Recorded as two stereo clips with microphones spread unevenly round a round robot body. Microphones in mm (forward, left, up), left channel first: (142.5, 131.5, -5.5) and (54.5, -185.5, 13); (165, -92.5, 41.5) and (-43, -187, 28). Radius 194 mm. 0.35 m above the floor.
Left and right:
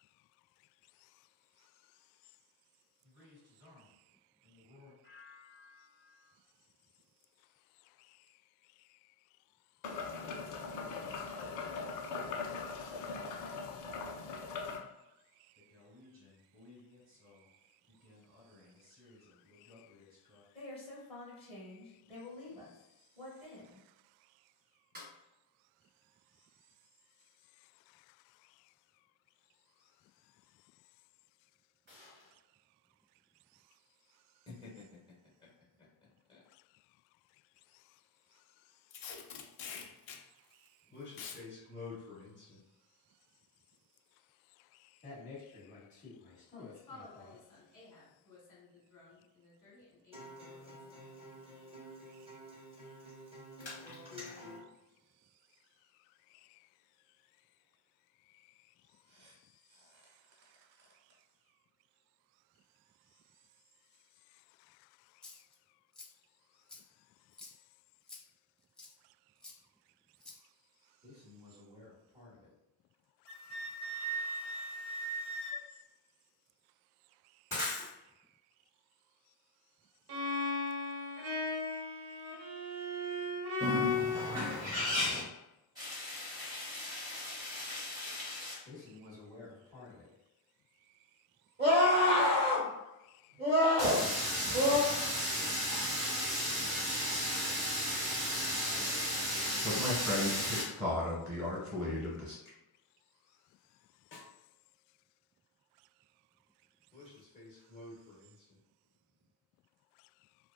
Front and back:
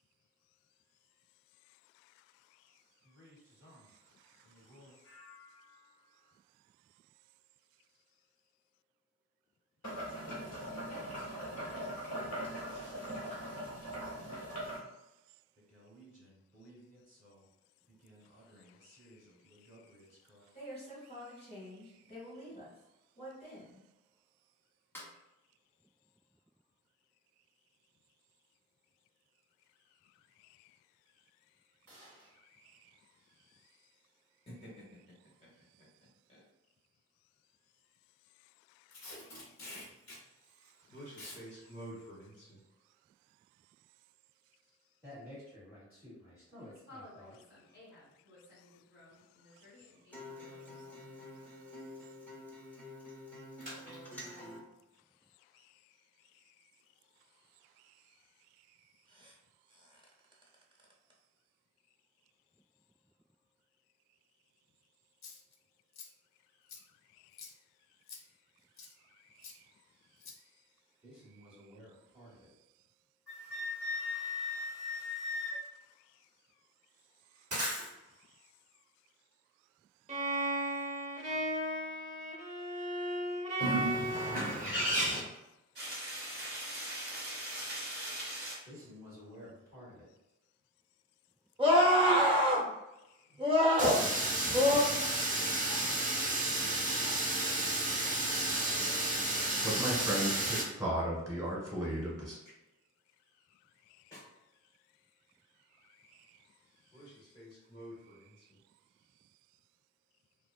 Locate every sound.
3.0 s a man speaking: 125° left, 1.7 m
5.0 s a bell: 140° left, 1.2 m
9.8 s boiling: 75° left, 0.6 m
15.6 s a man speaking: 120° right, 1.1 m
20.6 s a woman speaking: 45° left, 1.2 m
24.9 s a snare drum: 55° right, 0.8 m
31.9 s a gunshot: 170° right, 1.3 m
34.5 s laughter: 35° left, 0.8 m
38.9 s tape being pulled: 60° left, 0.6 m
40.9 s a man speaking: 60° left, 1.7 m
45.0 s a man speaking: 130° left, 1.3 m
46.6 s a woman speaking: 105° left, 1.7 m
50.1 s a guitar: 55° right, 0.6 m
53.6 s a splash: 135° left, 0.6 m
59.1 s a squeak: 100° right, 0.7 m
65.2 s a dropped coin: 15° right, 0.5 m
71.0 s a man speaking: 175° left, 1.0 m
73.3 s a flute: 100° left, 1.5 m
77.5 s breaking glass: 160° left, 1.1 m
80.1 s a violin: 95° right, 0.6 m
83.6 s a bird: 130° right, 1.1 m
85.8 s frying: 175° left, 0.6 m
88.7 s a man speaking: 140° left, 0.9 m
91.6 s a scream: 135° right, 0.9 m
93.8 s a running tap: 120° right, 0.6 m
99.6 s a man speaking: 95° right, 1.5 m
102.5 s a finger snap: 100° left, 1.0 m
104.1 s a snare drum: 100° left, 0.6 m
106.9 s a man speaking: 60° left, 0.8 m